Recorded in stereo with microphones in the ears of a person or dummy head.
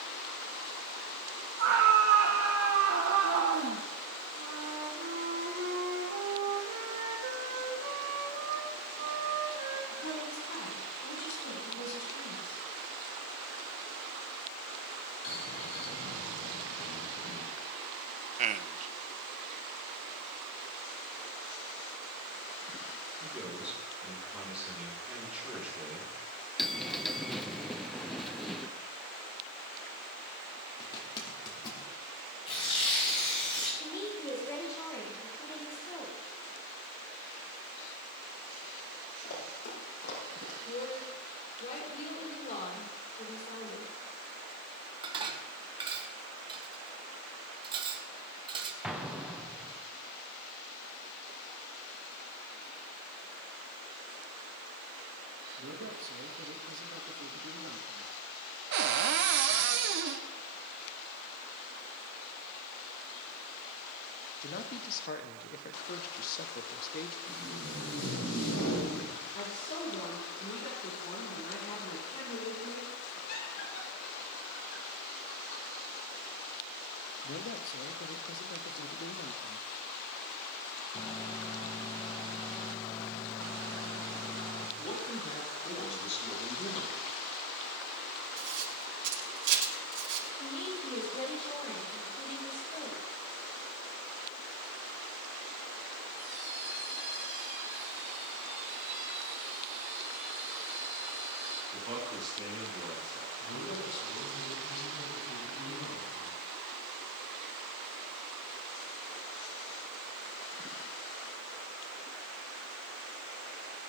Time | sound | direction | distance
1.6 | a scream | 65° right (ahead or behind) | 1.6 m
4.4 | a flute | 60° right (ahead or behind) | 4 m
9.9 | a woman speaking | 75° left (ahead or behind) | 9 m
15.2 | a bell | 40° left (ahead or behind) | 7.5 m
18.4 | a man speaking | 40° right (ahead or behind) | 0.6 m
23.2 | a man speaking | 10° right (ahead or behind) | 4.5 m
26.6 | a bell | 5° left (ahead or behind) | 0.7 m
30.8 | a zipper | 30° left (ahead or behind) | 2.5 m
32.5 | tearing paper | 35° left (ahead or behind) | 4 m
33.8 | a woman speaking | 15° left (ahead or behind) | 4 m
39.2 | running footsteps | 60° left (ahead or behind) | 7 m
40.6 | a woman speaking | 45° left (ahead or behind) | 5 m
45.0 | dishes clattering | 25° right (ahead or behind) | 1.6 m
48.8 | an explosion | 5° right (ahead or behind) | 1.4 m
55.6 | a man speaking | 65° right (ahead or behind) | 2.5 m
58.7 | a cupboard door | 60° right (ahead or behind) | 1.0 m
64.4 | a man speaking | 55° left (ahead or behind) | 1.2 m
67.3 | tape being pulled | 65° left (ahead or behind) | 9 m
69.3 | a woman speaking | 45° left (ahead or behind) | 5 m
73.3 | laughter | 75° left (ahead or behind) | 8 m
77.2 | a man speaking | 65° left (ahead or behind) | 0.8 m
80.9 | a microwave | 20° left (ahead or behind) | 1.7 m
84.8 | a man speaking | 40° left (ahead or behind) | 5 m
88.4 | a camera shutter | 70° right (ahead or behind) | 4 m
90.4 | a woman speaking | 30° left (ahead or behind) | 6 m
96.2 | a squeak | 10° right (ahead or behind) | 2.5 m
101.7 | a man speaking | 35° right (ahead or behind) | 7.5 m
103.4 | a man speaking | 65° left (ahead or behind) | 9.5 m